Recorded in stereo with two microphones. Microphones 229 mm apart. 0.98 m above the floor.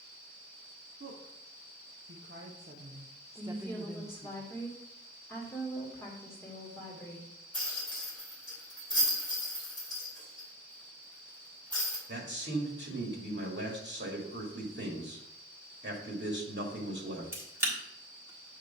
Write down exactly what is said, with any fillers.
You cried suddenly. Do you feel the lips vibrate? After a little practice, they will vibrate. That seemed to me to be my last sight of earthly things. After this, nothing was left.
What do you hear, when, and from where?
1.0 s a woman speaking: 65° right (ahead or behind), 1.9 m; by 4.3 s 30° left (ahead or behind), 0.7 m
3.4 s a woman speaking: 10° left (ahead or behind), 2.5 m
7.5 s a rattle: 20° right (ahead or behind), 3 m
12.1 s a man speaking: 55° right (ahead or behind), 2 m
17.3 s a camera shutter: 10° right (ahead or behind), 1.6 m